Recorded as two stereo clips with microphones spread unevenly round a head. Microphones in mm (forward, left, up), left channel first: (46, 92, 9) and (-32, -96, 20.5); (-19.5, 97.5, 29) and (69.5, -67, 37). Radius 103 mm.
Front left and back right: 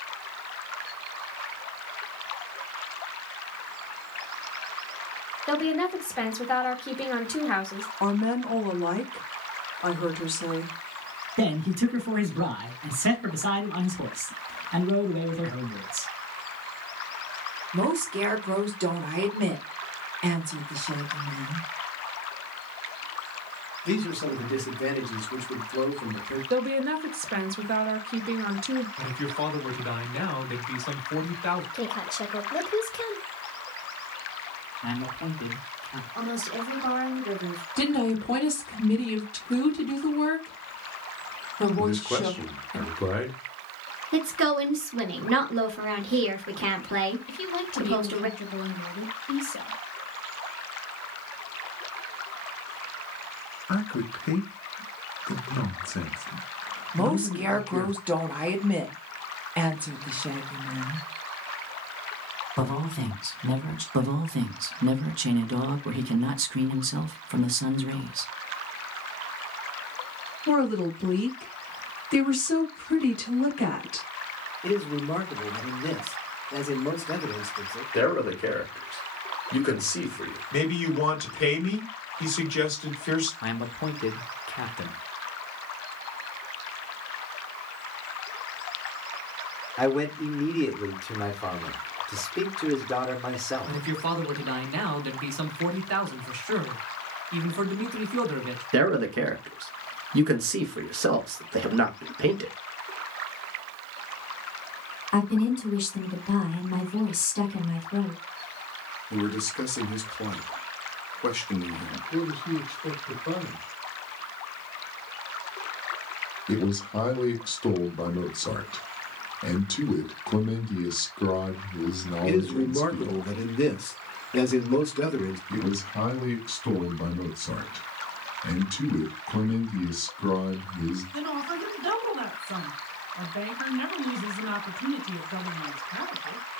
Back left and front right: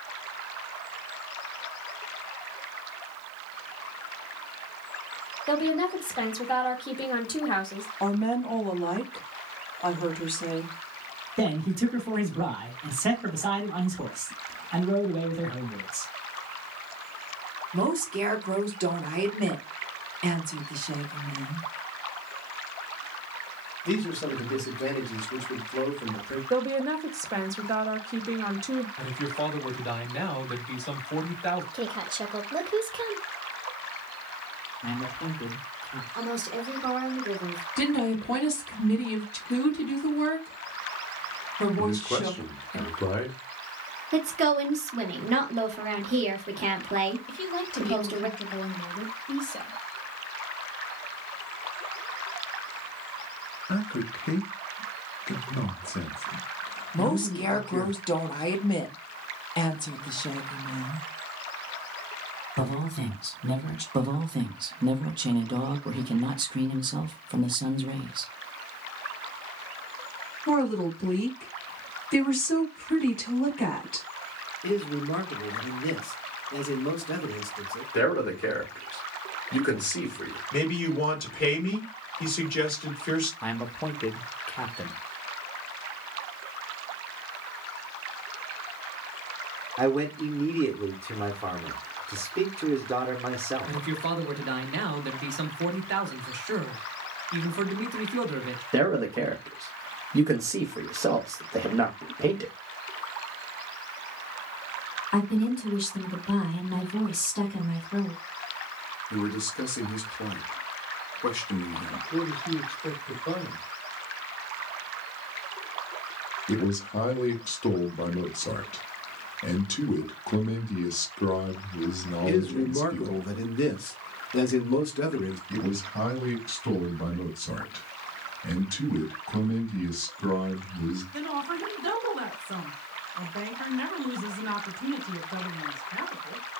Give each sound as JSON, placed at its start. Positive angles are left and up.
{"t": 5.5, "sound": "a woman speaking", "azimuth_deg": 140, "distance_m": 0.8}
{"t": 8.0, "sound": "a woman speaking", "azimuth_deg": 60, "distance_m": 1.1}
{"t": 11.4, "sound": "a man speaking", "azimuth_deg": -135, "distance_m": 1.5}
{"t": 17.7, "sound": "a woman speaking", "azimuth_deg": -100, "distance_m": 0.9}
{"t": 23.9, "sound": "a man speaking", "azimuth_deg": 70, "distance_m": 1.3}
{"t": 26.5, "sound": "a woman speaking", "azimuth_deg": -130, "distance_m": 0.6}
{"t": 29.0, "sound": "a man speaking", "azimuth_deg": 85, "distance_m": 1.6}
{"t": 31.7, "sound": "a woman speaking", "azimuth_deg": 5, "distance_m": 0.6}
{"t": 34.8, "sound": "a man speaking", "azimuth_deg": 60, "distance_m": 1.6}
{"t": 36.1, "sound": "a woman speaking", "azimuth_deg": -110, "distance_m": 1.2}
{"t": 37.8, "sound": "a woman speaking", "azimuth_deg": 120, "distance_m": 1.7}
{"t": 41.8, "sound": "a man speaking", "azimuth_deg": 140, "distance_m": 0.7}
{"t": 44.1, "sound": "a woman speaking", "azimuth_deg": -110, "distance_m": 0.9}
{"t": 47.3, "sound": "a woman speaking", "azimuth_deg": 70, "distance_m": 1.2}
{"t": 53.7, "sound": "a man speaking", "azimuth_deg": 85, "distance_m": 0.7}
{"t": 56.9, "sound": "a woman speaking", "azimuth_deg": 165, "distance_m": 0.6}
{"t": 62.6, "sound": "a man speaking", "azimuth_deg": 140, "distance_m": 1.3}
{"t": 63.9, "sound": "a man speaking", "azimuth_deg": -125, "distance_m": 0.6}
{"t": 70.5, "sound": "a woman speaking", "azimuth_deg": 100, "distance_m": 1.7}
{"t": 74.6, "sound": "a man speaking", "azimuth_deg": 145, "distance_m": 0.8}
{"t": 77.9, "sound": "a man speaking", "azimuth_deg": 105, "distance_m": 1.5}
{"t": 80.5, "sound": "a man speaking", "azimuth_deg": 80, "distance_m": 1.4}
{"t": 83.4, "sound": "a man speaking", "azimuth_deg": 40, "distance_m": 0.6}
{"t": 89.8, "sound": "a man speaking", "azimuth_deg": -5, "distance_m": 0.7}
{"t": 93.7, "sound": "a man speaking", "azimuth_deg": -95, "distance_m": 0.9}
{"t": 98.7, "sound": "a man speaking", "azimuth_deg": -135, "distance_m": 0.7}
{"t": 105.1, "sound": "a woman speaking", "azimuth_deg": 115, "distance_m": 2.0}
{"t": 109.1, "sound": "a man speaking", "azimuth_deg": 110, "distance_m": 0.8}
{"t": 112.1, "sound": "a man speaking", "azimuth_deg": 85, "distance_m": 1.7}
{"t": 116.5, "sound": "a man speaking", "azimuth_deg": 120, "distance_m": 0.7}
{"t": 122.2, "sound": "a man speaking", "azimuth_deg": 115, "distance_m": 0.6}
{"t": 125.5, "sound": "a man speaking", "azimuth_deg": 115, "distance_m": 1.8}
{"t": 131.1, "sound": "a woman speaking", "azimuth_deg": -100, "distance_m": 1.1}